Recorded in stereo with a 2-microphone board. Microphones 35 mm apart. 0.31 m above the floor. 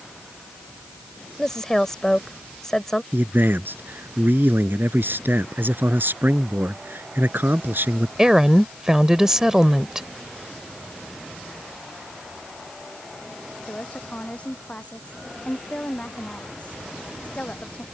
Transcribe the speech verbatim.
Missus Hale spoke, said something. He advanced, reeling at every step as if on a springboard, and accomplishing what... Aaron founded a settlement. Phyllis took honors in classics and Phil in mathematics. Philip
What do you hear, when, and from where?
1.4 s a woman speaking: 15° left (ahead or behind)
3.1 s a man speaking: 65° right (ahead or behind)
8.2 s a woman speaking: 15° right (ahead or behind)
13.7 s a woman speaking: 35° left (ahead or behind)